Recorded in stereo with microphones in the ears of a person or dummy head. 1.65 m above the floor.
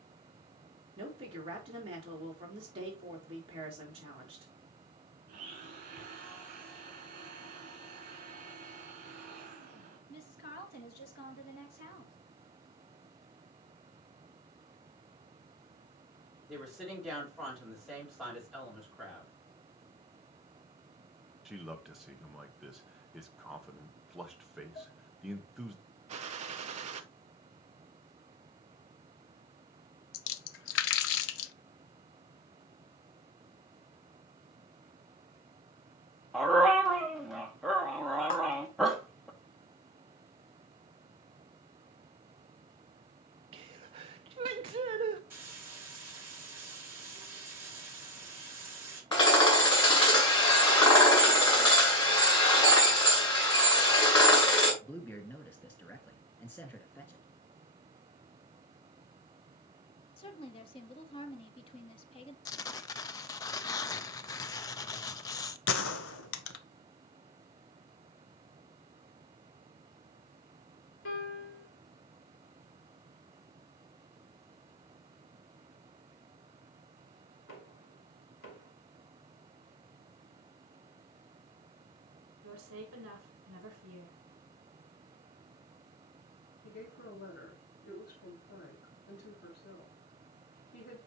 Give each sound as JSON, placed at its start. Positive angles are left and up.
{"t": 1.0, "sound": "a woman speaking", "side_deg": -25, "distance_m": 4.0}
{"t": 5.3, "sound": "a blender", "side_deg": -45, "distance_m": 3.0}
{"t": 10.1, "sound": "a woman speaking", "side_deg": 55, "distance_m": 2.0}
{"t": 16.5, "sound": "a woman speaking", "side_deg": 0, "distance_m": 4.5}
{"t": 21.4, "sound": "a man speaking", "side_deg": 0, "distance_m": 1.4}
{"t": 24.8, "sound": "dishes clattering", "side_deg": 30, "distance_m": 3.0}
{"t": 26.1, "sound": "a gunshot", "side_deg": -35, "distance_m": 0.7}
{"t": 30.1, "sound": "a splash", "side_deg": 75, "distance_m": 0.6}
{"t": 36.3, "sound": "a dog barking", "side_deg": 0, "distance_m": 1.1}
{"t": 38.3, "sound": "a clap", "side_deg": 35, "distance_m": 1.5}
{"t": 43.5, "sound": "a sneeze", "side_deg": -25, "distance_m": 0.5}
{"t": 45.3, "sound": "frying", "side_deg": -10, "distance_m": 5.0}
{"t": 49.1, "sound": "hammering", "side_deg": 25, "distance_m": 2.0}
{"t": 54.8, "sound": "a man speaking", "side_deg": 15, "distance_m": 2.0}
{"t": 60.2, "sound": "a woman speaking", "side_deg": 30, "distance_m": 1.1}
{"t": 62.5, "sound": "tearing paper", "side_deg": 20, "distance_m": 0.5}
{"t": 65.7, "sound": "a gunshot", "side_deg": 65, "distance_m": 0.9}
{"t": 71.0, "sound": "a piano", "side_deg": 60, "distance_m": 3.5}
{"t": 77.5, "sound": "knocking", "side_deg": 75, "distance_m": 2.5}
{"t": 82.4, "sound": "a woman speaking", "side_deg": -60, "distance_m": 1.6}
{"t": 86.6, "sound": "a woman speaking", "side_deg": 50, "distance_m": 3.0}